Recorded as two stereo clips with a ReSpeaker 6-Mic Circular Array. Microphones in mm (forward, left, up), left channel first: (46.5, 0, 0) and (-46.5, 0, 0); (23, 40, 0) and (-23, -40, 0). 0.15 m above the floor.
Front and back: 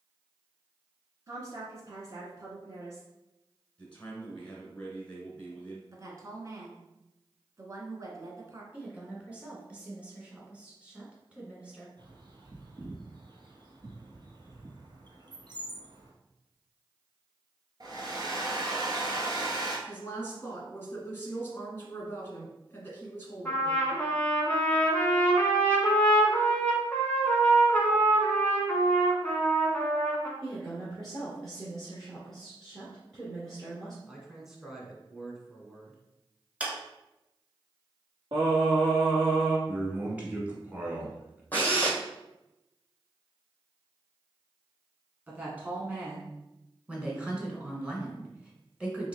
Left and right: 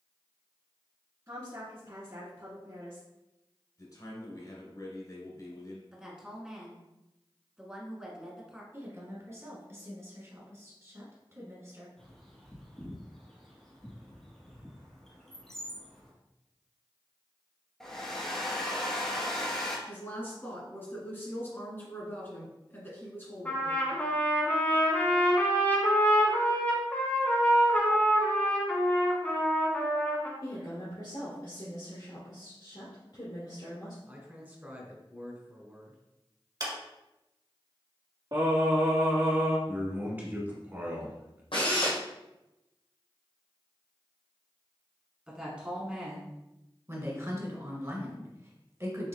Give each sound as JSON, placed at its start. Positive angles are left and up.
{"t": 1.3, "sound": "a woman speaking", "azimuth_deg": -155, "distance_m": 1.3}
{"t": 3.8, "sound": "a man speaking", "azimuth_deg": 70, "distance_m": 1.9}
{"t": 5.9, "sound": "a woman speaking", "azimuth_deg": 165, "distance_m": 1.2}
{"t": 8.7, "sound": "a woman speaking", "azimuth_deg": -115, "distance_m": 1.6}
{"t": 12.0, "sound": "a bird", "azimuth_deg": 145, "distance_m": 1.3}
{"t": 17.8, "sound": "a hair dryer", "azimuth_deg": 145, "distance_m": 1.2}
{"t": 19.9, "sound": "a woman speaking", "azimuth_deg": 30, "distance_m": 1.7}
{"t": 23.4, "sound": "a trumpet", "azimuth_deg": 30, "distance_m": 1.1}
{"t": 30.4, "sound": "a woman speaking", "azimuth_deg": 85, "distance_m": 2.0}
{"t": 34.0, "sound": "a man speaking", "azimuth_deg": -105, "distance_m": 1.1}
{"t": 36.6, "sound": "a clap", "azimuth_deg": -110, "distance_m": 1.5}
{"t": 38.3, "sound": "singing", "azimuth_deg": -160, "distance_m": 1.7}
{"t": 39.7, "sound": "a man speaking", "azimuth_deg": -140, "distance_m": 1.4}
{"t": 41.5, "sound": "a drill", "azimuth_deg": 70, "distance_m": 2.0}
{"t": 45.3, "sound": "a woman speaking", "azimuth_deg": -175, "distance_m": 1.1}
{"t": 46.9, "sound": "a woman speaking", "azimuth_deg": -115, "distance_m": 1.4}